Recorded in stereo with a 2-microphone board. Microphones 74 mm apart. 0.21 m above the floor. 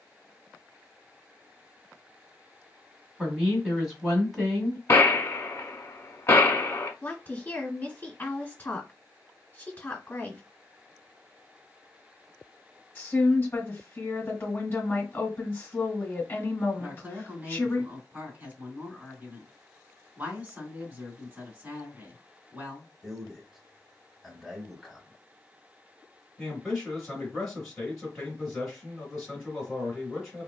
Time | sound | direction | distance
3.2 | a woman speaking | 5° right (ahead or behind) | 1.8 m
4.9 | a gunshot | 40° left (ahead or behind) | 0.6 m
7.0 | a woman speaking | 25° left (ahead or behind) | 1.4 m
12.9 | a woman speaking | 25° left (ahead or behind) | 1.4 m
16.8 | a woman speaking | 25° right (ahead or behind) | 2 m
23.0 | a man speaking | centre (ahead or behind) | 1.0 m
26.4 | a man speaking | 5° left (ahead or behind) | 1.7 m